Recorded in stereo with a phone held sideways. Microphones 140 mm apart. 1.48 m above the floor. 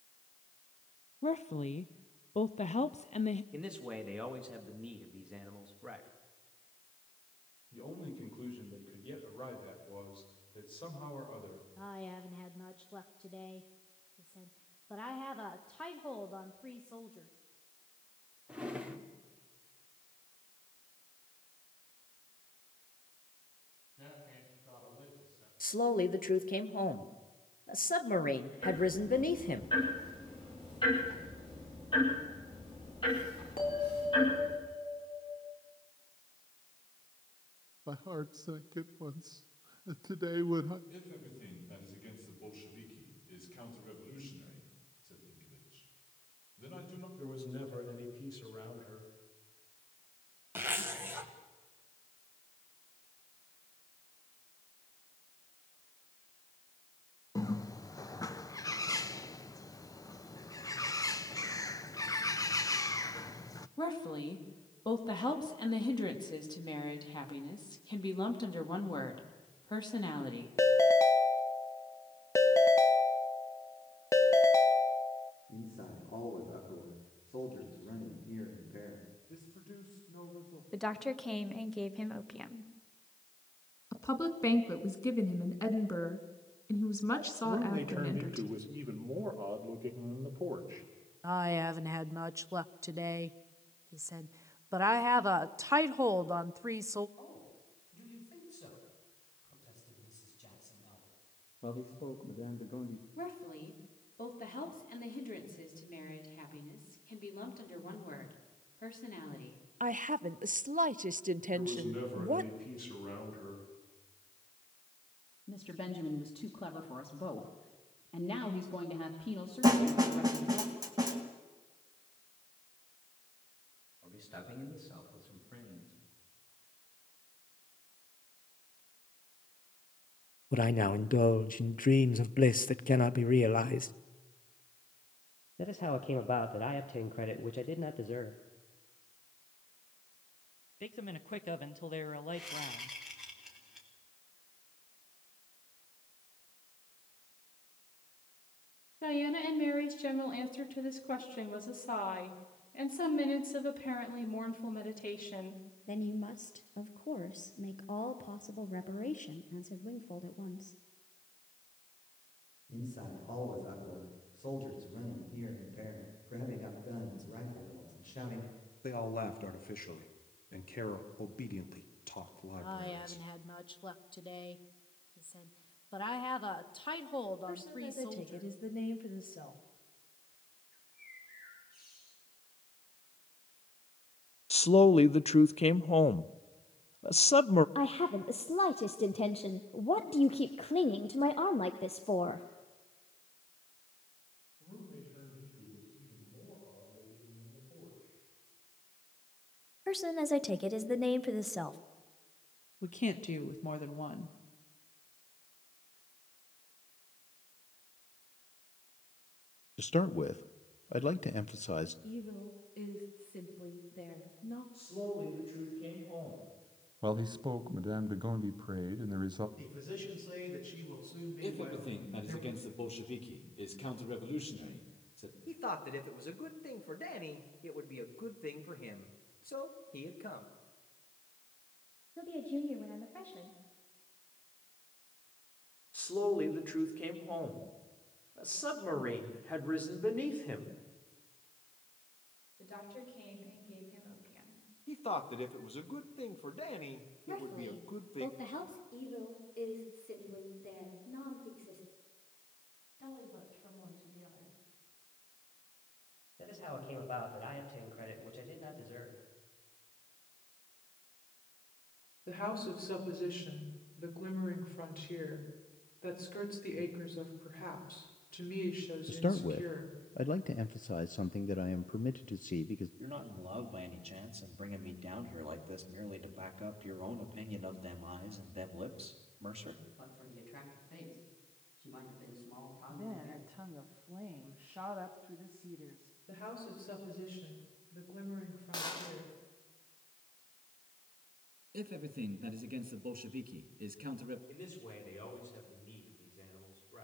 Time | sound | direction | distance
1.2 | a woman speaking | 50° left (ahead or behind) | 0.6 m
3.5 | a man speaking | 5° right (ahead or behind) | 2.5 m
7.7 | a man speaking | 35° left (ahead or behind) | 7 m
11.8 | a woman speaking | 10° left (ahead or behind) | 1.5 m
18.5 | a drawer | 5° right (ahead or behind) | 2 m
24.0 | a man speaking | 25° left (ahead or behind) | 10 m
25.6 | a woman speaking | 75° left (ahead or behind) | 1.7 m
28.6 | ticking | 35° left (ahead or behind) | 8.5 m
33.6 | a bell | 85° left | 4.5 m
37.9 | a man speaking | 25° right (ahead or behind) | 0.6 m
40.9 | a man speaking | 85° left | 9 m
47.2 | a man speaking | 25° left (ahead or behind) | 9 m
50.5 | a zipper | 15° right (ahead or behind) | 2.5 m
57.4 | a bird | 25° left (ahead or behind) | 0.6 m
63.8 | a woman speaking | 30° left (ahead or behind) | 3 m
70.6 | a ringtone | 20° left (ahead or behind) | 1.1 m
75.5 | a man speaking | 80° left | 4.5 m
79.3 | a man speaking | 65° left (ahead or behind) | 3 m
80.7 | a woman speaking | 5° left (ahead or behind) | 1.6 m
83.9 | a woman speaking | 25° left (ahead or behind) | 2.5 m
87.4 | a man speaking | 20° right (ahead or behind) | 3 m
91.2 | a woman speaking | 20° right (ahead or behind) | 0.8 m
97.2 | a man speaking | 50° left (ahead or behind) | 9 m
101.6 | a man speaking | 45° left (ahead or behind) | 2.0 m
103.2 | a woman speaking | 75° left (ahead or behind) | 4 m
109.8 | a woman speaking | 65° right (ahead or behind) | 0.7 m
111.5 | a man speaking | 85° left | 9 m
115.5 | a woman speaking | 40° left (ahead or behind) | 2.0 m
119.6 | a snare drum | 25° right (ahead or behind) | 3 m
124.0 | a man speaking | 25° left (ahead or behind) | 9 m
130.5 | a man speaking | 70° left (ahead or behind) | 0.7 m
135.6 | a man speaking | 60° left (ahead or behind) | 1.0 m
140.8 | a man speaking | 60° left (ahead or behind) | 1.1 m
142.3 | a whoosh | centre (ahead or behind) | 4 m
149.0 | a woman speaking | 70° left (ahead or behind) | 3 m
155.9 | a woman speaking | 60° left (ahead or behind) | 1.2 m
162.7 | a man speaking | 65° left (ahead or behind) | 6.5 m
168.8 | a man speaking | 90° left | 1.6 m
172.6 | a woman speaking | 35° left (ahead or behind) | 1.5 m
177.5 | a woman speaking | 70° left (ahead or behind) | 2.5 m
180.7 | a bird | 80° left | 8 m
184.5 | a woman speaking | 45° left (ahead or behind) | 0.5 m
187.8 | a woman speaking | 45° left (ahead or behind) | 0.9 m
194.6 | a man speaking | 70° left (ahead or behind) | 8.5 m
199.9 | a woman speaking | centre (ahead or behind) | 1.4 m
202.8 | a woman speaking | 60° left (ahead or behind) | 1.2 m
209.8 | a man speaking | 50° left (ahead or behind) | 0.8 m
212.0 | a woman speaking | 75° left (ahead or behind) | 3 m
214.7 | a woman speaking | 40° left (ahead or behind) | 8 m
217.0 | a man speaking | 30° right (ahead or behind) | 1.2 m
219.6 | a man speaking | 65° left (ahead or behind) | 10 m
221.4 | a man speaking | 45° left (ahead or behind) | 3.5 m
225.5 | a man speaking | 85° left | 3 m
232.2 | a woman speaking | 10° left (ahead or behind) | 3.5 m
235.9 | a woman speaking | 10° left (ahead or behind) | 4 m
242.6 | a woman speaking | 85° left | 8.5 m
244.9 | a man speaking | 45° left (ahead or behind) | 2.0 m
247.3 | a woman speaking | 60° left (ahead or behind) | 3.5 m
248.9 | a woman speaking | 80° left | 4.5 m
253.0 | a woman speaking | 85° left | 9.5 m
256.4 | a man speaking | 60° left (ahead or behind) | 7 m
262.3 | a woman speaking | 85° left | 6 m
269.1 | a man speaking | 65° left (ahead or behind) | 0.7 m
273.0 | a man speaking | 45° right (ahead or behind) | 3 m
280.0 | a man speaking | 80° left | 10 m
282.9 | a woman speaking | 15° right (ahead or behind) | 1.9 m
286.3 | a woman speaking | 85° left | 6 m
288.7 | a gunshot | 30° left (ahead or behind) | 3.5 m
291.7 | a man speaking | 80° right | 2.5 m
294.5 | a man speaking | 60° left (ahead or behind) | 7.5 m